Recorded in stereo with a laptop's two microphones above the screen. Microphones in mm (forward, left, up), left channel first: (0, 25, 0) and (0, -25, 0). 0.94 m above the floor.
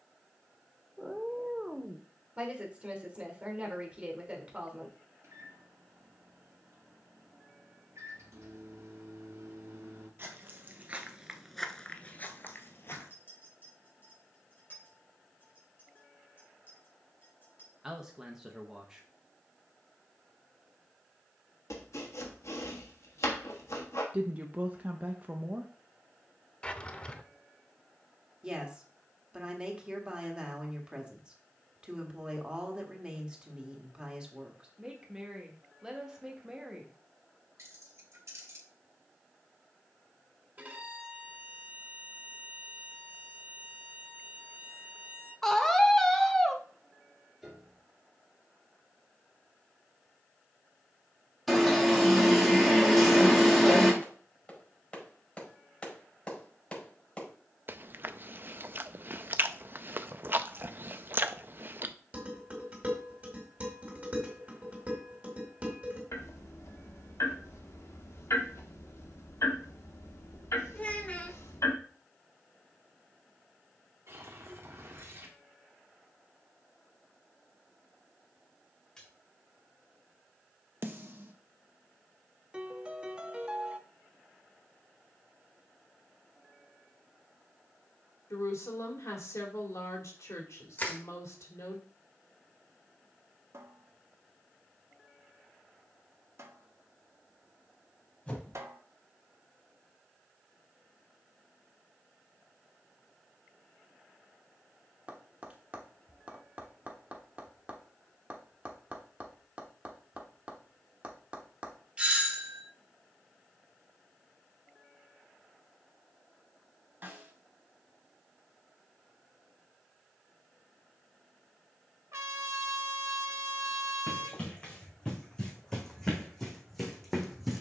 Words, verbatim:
Oh. My visits to Missus Smith are never repeated within twelve months. Alice glanced at her watch. Didn't you both come back for more? Yes, but I make hereby a vow in your presence, to employ all that remains to me in pious works. Make merry. Let us make merry. Jerusalem has several large churches. The most notable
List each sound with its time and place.
1.0 s a cat meowing: 15° right (ahead or behind), 0.7 m
2.4 s a woman speaking: 25° right (ahead or behind), 2.5 m
5.2 s a microwave: 75° right (ahead or behind), 1.9 m
10.2 s footsteps: 45° right (ahead or behind), 1.5 m; by 13.1 s 55° left (ahead or behind), 1.6 m
13.1 s a clink: 40° left (ahead or behind), 4 m
17.8 s a man speaking: 10° right (ahead or behind), 0.8 m
21.7 s chopping: 75° left (ahead or behind), 1.4 m
24.1 s a woman speaking: 30° right (ahead or behind), 0.8 m
26.6 s a drawer: 20° left (ahead or behind), 0.7 m
28.4 s a woman speaking: 20° right (ahead or behind), 1.4 m
34.8 s a woman speaking: 15° right (ahead or behind), 1.3 m
37.6 s keys jangling: 65° right (ahead or behind), 1.3 m
40.6 s a violin: 35° right (ahead or behind), 2 m
45.4 s a scream: 10° left (ahead or behind), 1.3 m
47.4 s a piano: 5° right (ahead or behind), 3 m
51.5 s an alarm: centre (ahead or behind), 2.5 m
54.0 s a clap: 20° left (ahead or behind), 4.5 m
57.7 s chewing: 45° right (ahead or behind), 0.5 m
62.1 s dishes clattering: 30° right (ahead or behind), 2.0 m
66.1 s ticking: 70° left (ahead or behind), 1.2 m
70.7 s a child speaking: 25° left (ahead or behind), 1.7 m
74.1 s a whoosh: 60° right (ahead or behind), 1.8 m
79.0 s a splash: 15° left (ahead or behind), 4.5 m
80.8 s a snare drum: 45° right (ahead or behind), 0.8 m
82.5 s a piano: 20° right (ahead or behind), 0.8 m
88.3 s a woman speaking: 80° left, 2.5 m
90.8 s crushing: 35° left (ahead or behind), 1.3 m
93.5 s a cupboard door: 65° right (ahead or behind), 0.8 m
98.3 s a whoosh: 25° left (ahead or behind), 3 m
105.1 s tapping: 25° right (ahead or behind), 1.4 m
112.0 s a doorbell: 25° right (ahead or behind), 1.7 m
117.0 s a snare drum: 40° right (ahead or behind), 2.5 m
122.1 s a trumpet: 75° right (ahead or behind), 1.0 m
124.1 s running footsteps: 25° left (ahead or behind), 5 m; by 127.6 s 5° right (ahead or behind), 3.5 m